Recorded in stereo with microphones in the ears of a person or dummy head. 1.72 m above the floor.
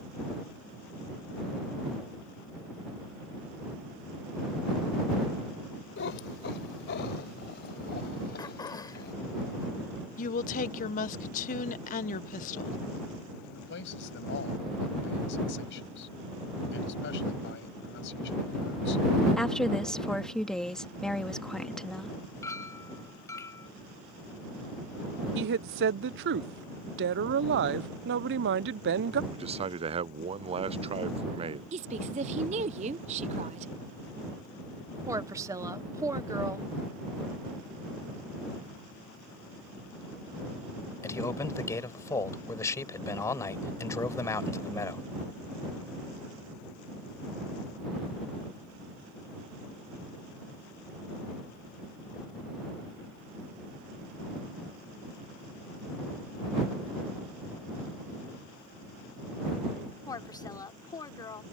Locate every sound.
6.0 s a cat meowing: 65° left (ahead or behind); by 9.1 s 55° left (ahead or behind)
8.4 s throat clearing: 25° left (ahead or behind)
10.2 s a woman speaking: 45° left (ahead or behind)
13.4 s a man speaking: 65° left (ahead or behind)
19.4 s a woman speaking: 5° left (ahead or behind)
22.4 s a clink: 20° left (ahead or behind)
25.4 s a woman speaking: 65° right (ahead or behind)
29.3 s a man speaking: 30° right (ahead or behind)
31.7 s a woman speaking: 40° right (ahead or behind)
35.1 s a woman speaking: 20° right (ahead or behind)
41.0 s a man speaking: 15° left (ahead or behind)
60.1 s a woman speaking: 25° left (ahead or behind)